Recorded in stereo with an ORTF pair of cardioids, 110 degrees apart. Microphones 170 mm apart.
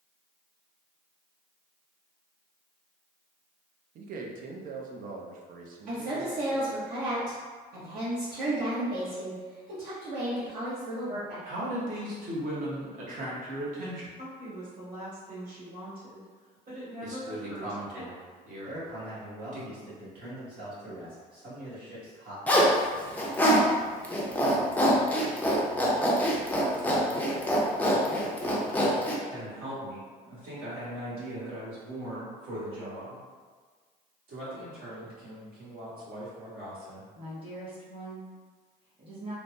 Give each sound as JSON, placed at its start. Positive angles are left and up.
{"t": 4.0, "sound": "a man speaking", "azimuth_deg": -55, "distance_m": 0.6}
{"t": 5.9, "sound": "a woman speaking", "azimuth_deg": -65, "distance_m": 1.3}
{"t": 11.4, "sound": "a man speaking", "azimuth_deg": -55, "distance_m": 1.2}
{"t": 14.2, "sound": "a woman speaking", "azimuth_deg": -55, "distance_m": 1.8}
{"t": 17.0, "sound": "a man speaking", "azimuth_deg": -50, "distance_m": 1.2}
{"t": 18.6, "sound": "a man speaking", "azimuth_deg": -60, "distance_m": 1.8}
{"t": 22.5, "sound": "a zipper", "azimuth_deg": 10, "distance_m": 0.6}
{"t": 29.3, "sound": "a woman speaking", "azimuth_deg": -65, "distance_m": 1.8}
{"t": 34.3, "sound": "a man speaking", "azimuth_deg": -65, "distance_m": 1.7}
{"t": 37.1, "sound": "a woman speaking", "azimuth_deg": -35, "distance_m": 1.4}